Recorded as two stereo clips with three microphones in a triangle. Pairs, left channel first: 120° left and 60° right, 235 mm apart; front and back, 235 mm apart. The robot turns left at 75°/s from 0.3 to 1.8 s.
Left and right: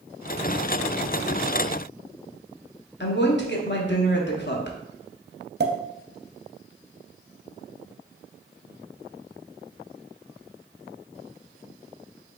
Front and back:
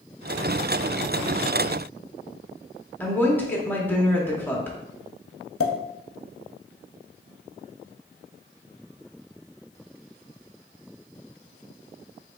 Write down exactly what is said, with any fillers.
I'm going to get my dinner at the club.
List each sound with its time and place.
3.0 s a woman speaking: 80° left, 0.8 m
5.6 s a pop: 15° right, 0.5 m